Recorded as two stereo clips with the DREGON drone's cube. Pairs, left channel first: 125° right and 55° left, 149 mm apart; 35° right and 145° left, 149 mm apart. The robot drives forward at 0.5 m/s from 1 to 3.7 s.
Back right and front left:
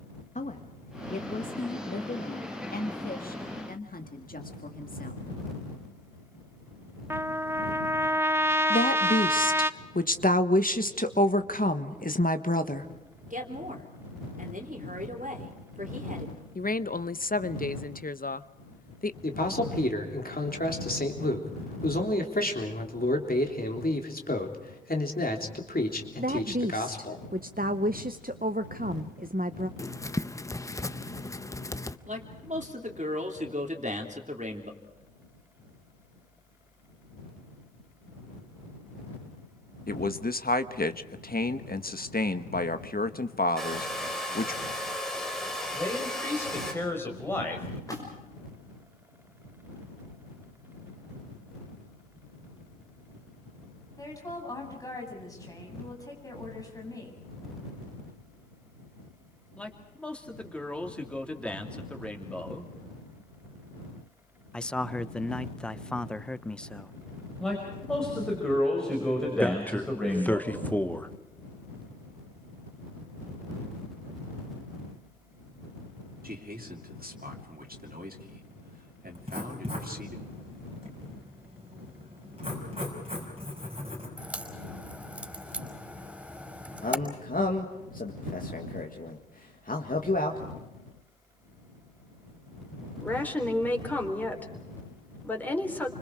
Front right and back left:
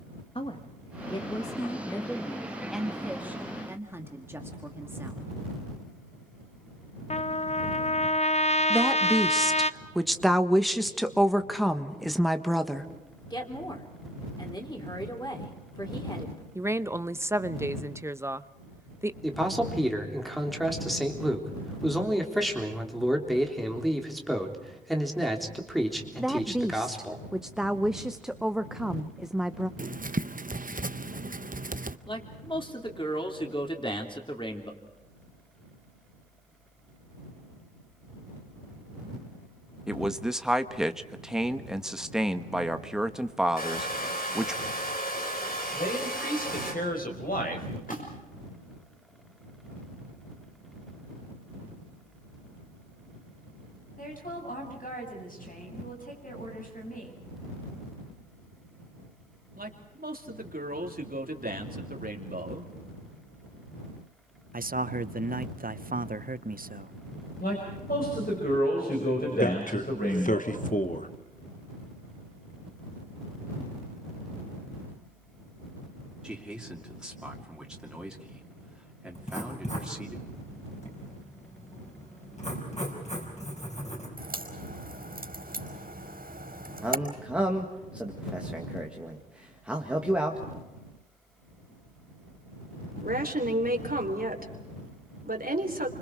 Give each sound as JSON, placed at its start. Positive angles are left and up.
{"t": 0.3, "sound": "a woman speaking", "azimuth_deg": -90, "distance_m": 1.1}
{"t": 7.1, "sound": "a trumpet", "azimuth_deg": -15, "distance_m": 0.6}
{"t": 8.7, "sound": "a woman speaking", "azimuth_deg": -125, "distance_m": 1.4}
{"t": 13.3, "sound": "a woman speaking", "azimuth_deg": 25, "distance_m": 4.0}
{"t": 16.6, "sound": "a woman speaking", "azimuth_deg": -140, "distance_m": 0.7}
{"t": 19.2, "sound": "a man speaking", "azimuth_deg": -125, "distance_m": 3.5}
{"t": 26.2, "sound": "a woman speaking", "azimuth_deg": 60, "distance_m": 0.6}
{"t": 29.8, "sound": "writing", "azimuth_deg": 165, "distance_m": 0.7}
{"t": 32.1, "sound": "a man speaking", "azimuth_deg": 20, "distance_m": 3.5}
{"t": 39.9, "sound": "a man speaking", "azimuth_deg": -130, "distance_m": 1.3}
{"t": 43.6, "sound": "a hair dryer", "azimuth_deg": -35, "distance_m": 5.0}
{"t": 45.7, "sound": "a man speaking", "azimuth_deg": -50, "distance_m": 5.0}
{"t": 47.9, "sound": "a splash", "azimuth_deg": -60, "distance_m": 6.0}
{"t": 54.0, "sound": "a woman speaking", "azimuth_deg": -55, "distance_m": 7.5}
{"t": 59.6, "sound": "a man speaking", "azimuth_deg": 155, "distance_m": 3.5}
{"t": 64.5, "sound": "a man speaking", "azimuth_deg": 150, "distance_m": 0.6}
{"t": 67.4, "sound": "a man speaking", "azimuth_deg": -40, "distance_m": 5.0}
{"t": 69.4, "sound": "a man speaking", "azimuth_deg": -45, "distance_m": 1.3}
{"t": 76.2, "sound": "a man speaking", "azimuth_deg": 60, "distance_m": 2.5}
{"t": 79.2, "sound": "writing", "azimuth_deg": 5, "distance_m": 6.0}
{"t": 84.2, "sound": "a crack", "azimuth_deg": 140, "distance_m": 5.5}
{"t": 86.8, "sound": "a man speaking", "azimuth_deg": -130, "distance_m": 1.9}
{"t": 93.0, "sound": "a woman speaking", "azimuth_deg": 155, "distance_m": 3.5}